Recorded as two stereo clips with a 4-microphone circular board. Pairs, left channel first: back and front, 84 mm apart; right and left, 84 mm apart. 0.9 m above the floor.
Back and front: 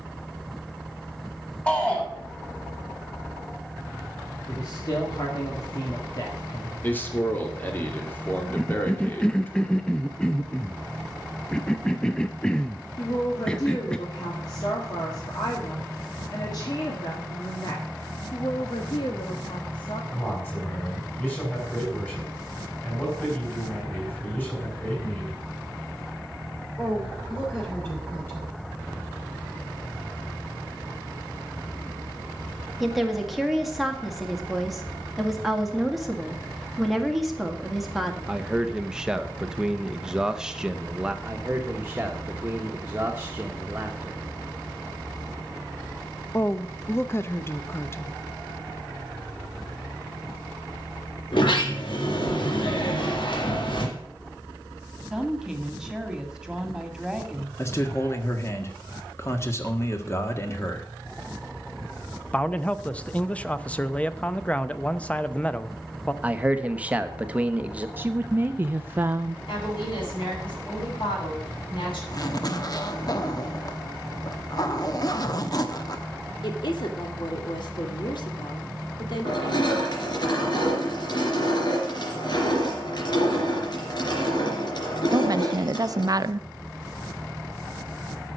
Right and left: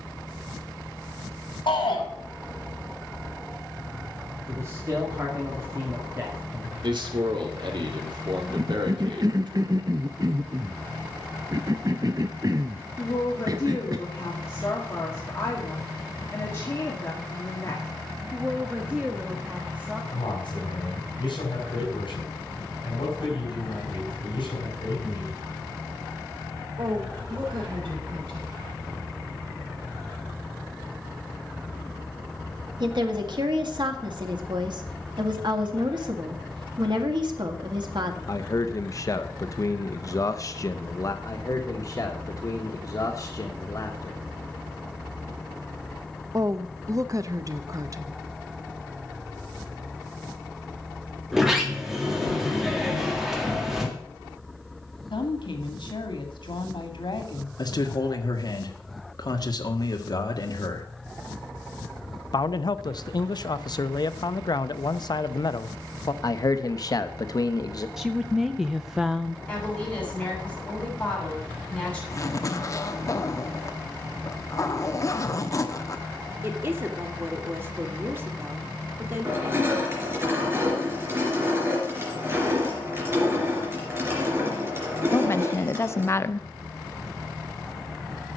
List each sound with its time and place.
1.7 s a shout: 110° right, 5 m
4.5 s a man speaking: 145° left, 2.5 m
6.8 s a man speaking: 115° left, 2 m
8.6 s a cough: 105° left, 0.5 m
13.0 s a woman speaking: 150° right, 2.5 m
18.3 s a woman speaking: 165° left, 1.3 m
20.1 s a man speaking: 115° right, 5.5 m
26.8 s a woman speaking: 115° left, 3 m
32.8 s a woman speaking: 90° left, 1.8 m
38.3 s a man speaking: 80° right, 0.8 m
41.2 s a man speaking: 65° right, 1.3 m
46.3 s a woman speaking: 125° left, 0.7 m
51.3 s a sliding door: 175° left, 2.0 m
55.1 s a woman speaking: 85° right, 2 m
57.6 s a man speaking: 125° right, 1.6 m
62.3 s a man speaking: 110° right, 0.6 m
66.2 s a man speaking: 70° right, 1.0 m
68.0 s a woman speaking: 10° left, 0.6 m
69.5 s a woman speaking: 165° right, 6 m
72.1 s a zipper: 140° right, 1.1 m
76.4 s a woman speaking: 155° left, 1.9 m
79.2 s crushing: 150° left, 3 m
85.1 s a woman speaking: 35° right, 0.6 m